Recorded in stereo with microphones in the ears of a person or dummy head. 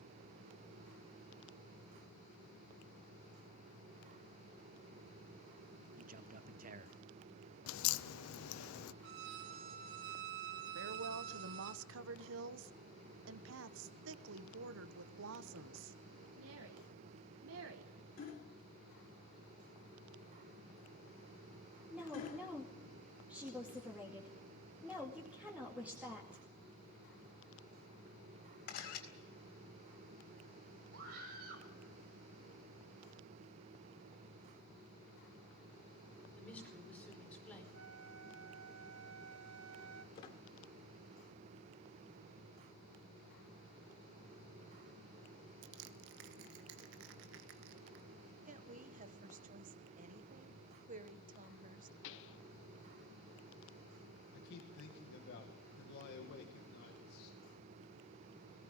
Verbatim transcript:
He jumped up in terror. Farewell to the moss-covered hills and paths thickly bordered with blossoms. Mary, Mary. No, no, she vociferated. No, you cannot wish that. The mystery was soon explained. Can't we have first choice in anything? Queried Tom Hurst. I keep thinking about and lie awake at nights.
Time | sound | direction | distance
6.0 | a man speaking | 45° right (ahead or behind) | 1.1 m
7.7 | a crack | 80° left | 0.9 m
9.0 | a violin | 55° right (ahead or behind) | 1.8 m
10.8 | a woman speaking | 70° right (ahead or behind) | 1.1 m
16.4 | a woman speaking | 70° right (ahead or behind) | 1.4 m
18.2 | hammering | 45° left (ahead or behind) | 1.9 m
21.9 | a woman speaking | 5° right (ahead or behind) | 2.5 m
28.7 | a camera shutter | 55° left (ahead or behind) | 4 m
30.9 | a scream | 55° right (ahead or behind) | 8 m
36.4 | a woman speaking | 10° left (ahead or behind) | 5 m
37.7 | a flute | 80° right | 0.7 m
40.1 | a squeak | 25° left (ahead or behind) | 1.5 m
45.6 | crushing | 65° right (ahead or behind) | 1.3 m
48.5 | a woman speaking | 40° right (ahead or behind) | 1.2 m
52.0 | a pop | 70° left (ahead or behind) | 1.2 m
54.3 | a man speaking | 60° left (ahead or behind) | 2 m